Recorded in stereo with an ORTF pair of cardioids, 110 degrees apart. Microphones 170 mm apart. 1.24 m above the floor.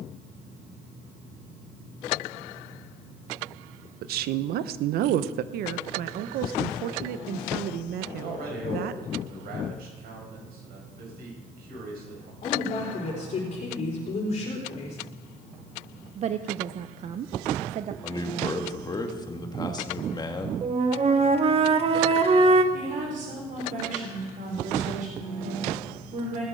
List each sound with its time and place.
4.0 s a woman speaking: 70° right, 0.7 m
5.5 s a woman speaking: 70° right, 0.8 m
8.1 s a man speaking: 65° right, 6 m
12.4 s a woman speaking: 45° left, 4 m
16.2 s a woman speaking: 40° right, 0.6 m
18.0 s a man speaking: 25° left, 2.0 m
20.6 s a flute: 35° right, 1.1 m
22.7 s a woman speaking: 50° right, 4.5 m